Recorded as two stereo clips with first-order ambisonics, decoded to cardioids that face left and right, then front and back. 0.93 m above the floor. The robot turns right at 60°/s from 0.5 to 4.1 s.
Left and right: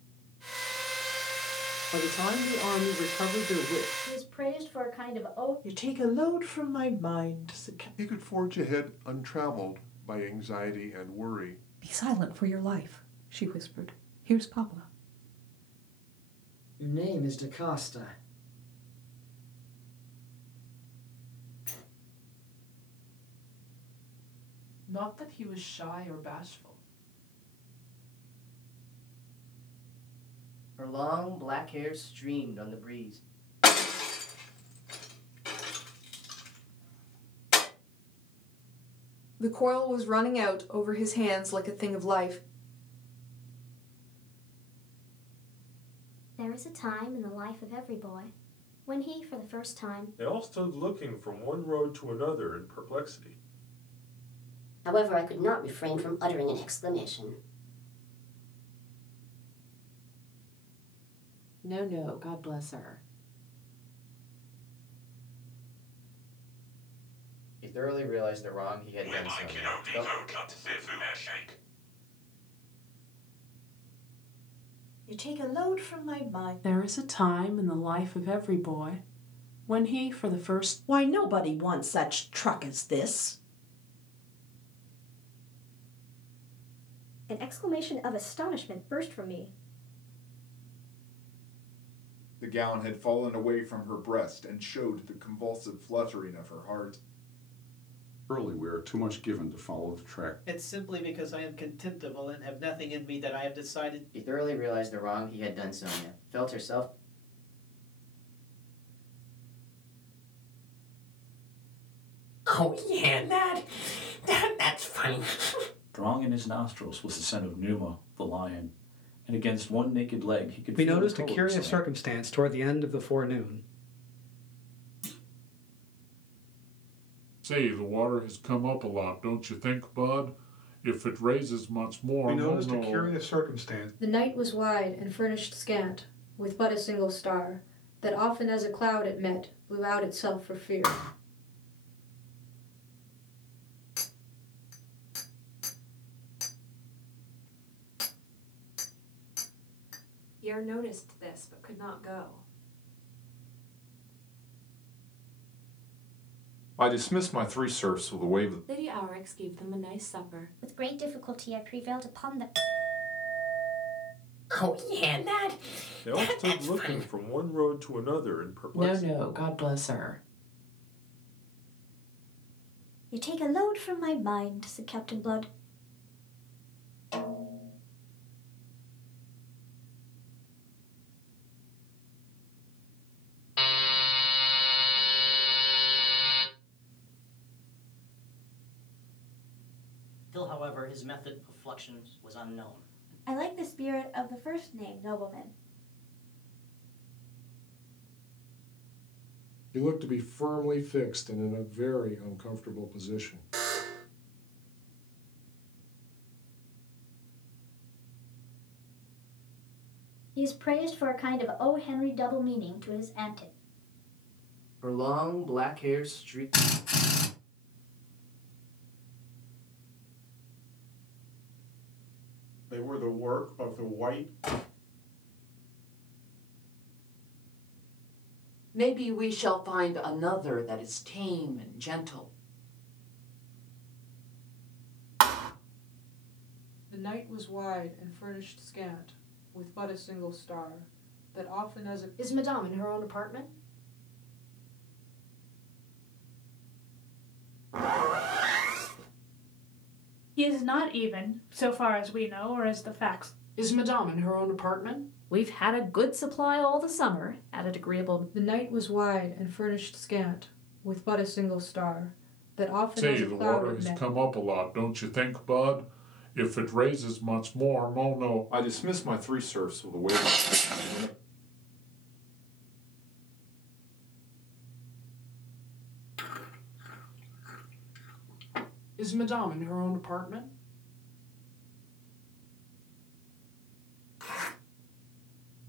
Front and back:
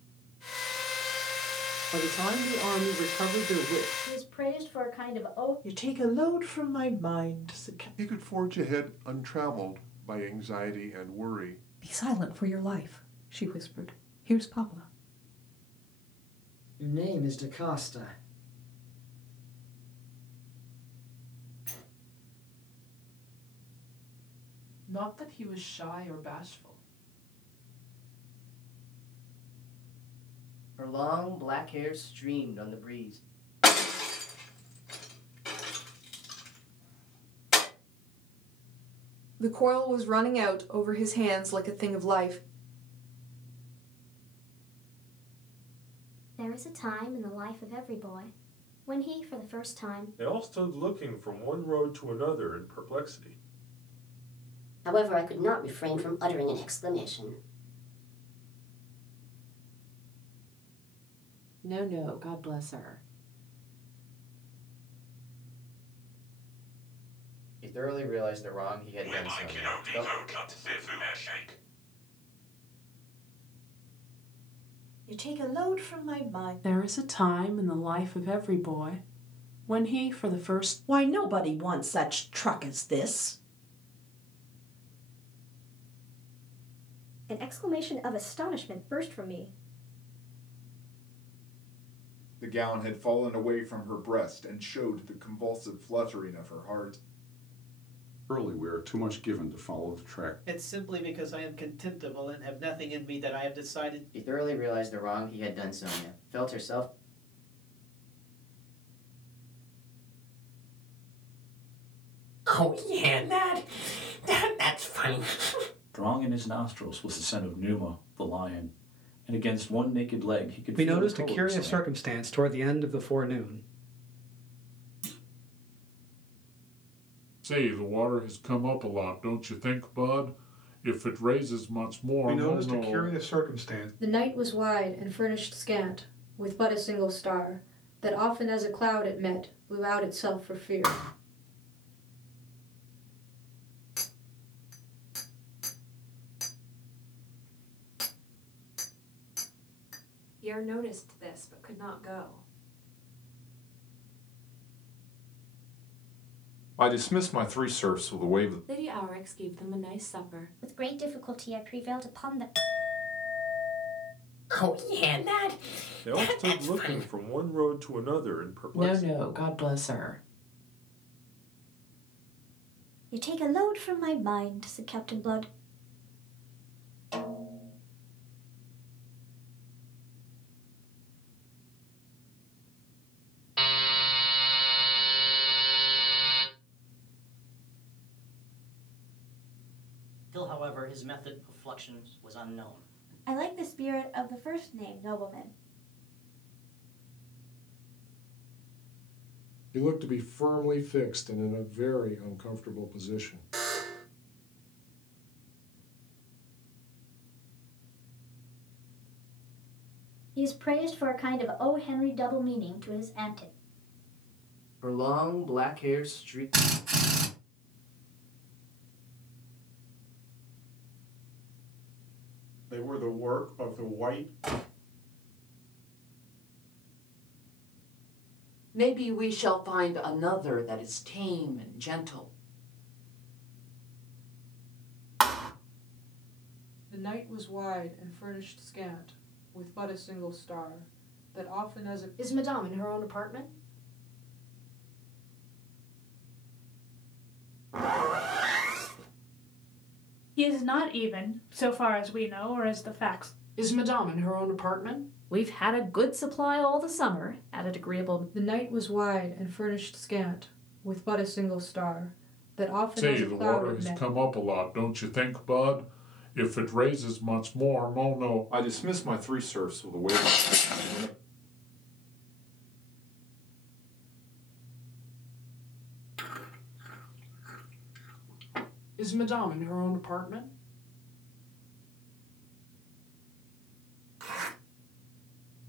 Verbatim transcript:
By the time the army recovered their wit, he was praised for a kind of oath. You take a load from my mind. He could forge ahead untrammeled by anxiety and worry. Be silent for your life, she whispered. Here's Papa. Your name is DaCosta. Not that he was shy or bashful. Her long black hair streamed on the breeze. The coil was running out over his hands like a thing of life. There is a time in the life of every boy when he, for the first time... They all stood looking from one road to another in perplexity. However, I could not refrain from uttering an exclamation. No, no, God bless her. He thoroughly realized the wrong he had done so. You take a load from my mind. There is a time in the life of every boy when he, for the first... Why, nobody wants such truck as this. An exclamation of astonishment burst from me. The gown had fallen away from her breast and showed the convulsive fluttering of her heart. Surely we are too much given to follow the track. It's simply because I am contemptible and have nothing in me that I have decided... He thoroughly realized the wrong he had done Sonia, felt herself... Oh yeah, that, that that's funny. Strong in his nostrils was the scent of Numa, the lion, and against one naked leg he could We feel noticed a curious circumstance toward the end of the forenoon. Say, the water has come up a lot, don't you think, Bud? If it raises much more... We noticed we'll a curious circumstance. The night was wide and furnished scant, with but a single star, that often as a cloud it met, blew out itself for fear. Pierre noticed this, but could not go. I dismissed my three serfs with a wave of... Lady Aurix gave them a nice supper. With great difficulty I prevailed upon the... Oh yeah, that... They all that, stood looking funny. From one road to another in perplexity. No, no, God bless her. You take a load from my mind, said Captain Blood. Still, however, his method of fluxions was unknown. I like the spirit of the first name, nobleman. He looked to be firmly fixed and in a very uncomfortable position. He is praised for a kind of O. Henry double meaning to his antic. Her long black hair streaked... They were the work of the white... Maybe we shall find another that is tame and gentle. The night was wide and furnished scant, with but a single star, that often as a... Is Madame in her own apartment? He is not even, so far as we know, or as the facts. Is Madame in her own apartment? We've had a good supply all the summer, added agreeable... The night was wide and furnished scant, with but a single star, that often... Say, the water has come up a lot, don't you think, Bud? If it raises much more, no, no. I dismissed my three serfs with a wave. Is Madame in her own apartment?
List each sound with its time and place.
1.9 s a woman speaking: 75° left, 0.7 m; by 4.0 s 160° right, 0.7 m
4.1 s a woman speaking: 10° left, 1.0 m; by 5.5 s 15° left, 1.0 m
5.6 s a woman speaking: 85° left, 1.3 m
8.0 s a man speaking: 135° left, 0.7 m
11.8 s a woman speaking: 80° right, 0.6 m
16.8 s a man speaking: 85° left, 2 m
21.7 s a sliding door: 85° left, 2 m
24.9 s a woman speaking: 65° left, 1.2 m
30.8 s a man speaking: 5° left, 1.0 m
33.6 s breaking glass: 60° left, 1.2 m
39.4 s a woman speaking: 150° left, 0.9 m
46.4 s a woman speaking: 80° left, 0.8 m
50.2 s a man speaking: 85° left, 1.9 m
54.9 s a woman speaking: 60° left, 1.4 m
61.6 s a woman speaking: 150° left, 1.7 m
67.6 s a man speaking: 90° left, 2 m
69.0 s whispering: 65° left, 1.0 m
75.1 s a woman speaking: 135° left, 1.9 m
76.6 s a woman speaking: 65° left, 0.7 m
80.9 s a woman speaking: 95° left, 0.9 m
87.3 s a woman speaking: 95° left, 1.4 m
92.4 s a man speaking: 80° left, 1.3 m
98.3 s a man speaking: 65° left, 0.8 m
100.5 s a man speaking: 130° left, 1.4 m
104.1 s a man speaking: 40° left, 0.9 m
105.8 s tearing paper: 100° left, 2 m
112.5 s laughter: 85° left, 2 m
115.9 s a man speaking: 70° left, 1.3 m
120.8 s a man speaking: 110° left, 0.6 m
125.0 s a clunk: 170° right, 0.9 m
127.4 s a man speaking: 110° right, 0.9 m
132.3 s a man speaking: 85° left, 1.6 m
134.0 s a woman speaking: 110° left, 1.9 m
140.8 s a thud: 100° left, 1.0 m
144.0 s a clink: 75° left, 1.0 m
150.4 s a woman speaking: 90° left, 2 m
156.8 s a man speaking: 15° left, 0.9 m
158.7 s a woman speaking: 110° right, 0.8 m
160.6 s a woman speaking: 110° right, 0.8 m
162.6 s a clink: 55° right, 0.5 m
164.5 s laughter: 15° left, 1.0 m
166.1 s a man speaking: 140° left, 0.7 m
168.7 s a woman speaking: 60° left, 1.3 m
173.1 s a woman speaking: 155° left, 0.8 m
177.1 s a snare drum: 110° left, 1.7 m
183.6 s a buzzer: 90° left, 2 m
190.3 s a man speaking: 140° left, 1.8 m
193.3 s a woman speaking: 165° left, 1.2 m
199.7 s a man speaking: 25° left, 0.8 m
203.5 s a buzzer: 120° right, 0.7 m
210.4 s a woman speaking: 90° left, 1.5 m
214.8 s a man speaking: 5° left, 1.3 m
216.5 s a drill: 115° left, 2.0 m
222.7 s a man speaking: 100° left, 2 m
224.4 s a gunshot: 100° left, 1.7 m
228.7 s a woman speaking: 30° left, 1.3 m
235.2 s a thud: 105° right, 0.5 m
236.9 s a woman speaking: 90° left, 1.9 m
242.2 s a woman speaking: 105° left, 2 m
247.7 s a zipper: 115° right, 0.6 m
250.4 s a woman speaking: 55° left, 1.1 m
253.6 s a woman speaking: 75° left, 1.5 m
255.3 s a woman speaking: 80° left, 0.7 m
258.3 s a woman speaking: 85° left, 0.9 m
263.0 s a man speaking: 50° right, 0.7 m
268.5 s a man speaking: 105° left, 1.5 m
270.1 s a sneeze: 10° right, 0.7 m
276.2 s chewing: 80° left, 1.3 m
279.0 s a woman speaking: 30° left, 1.1 m
284.2 s a zipper: 140° left, 2 m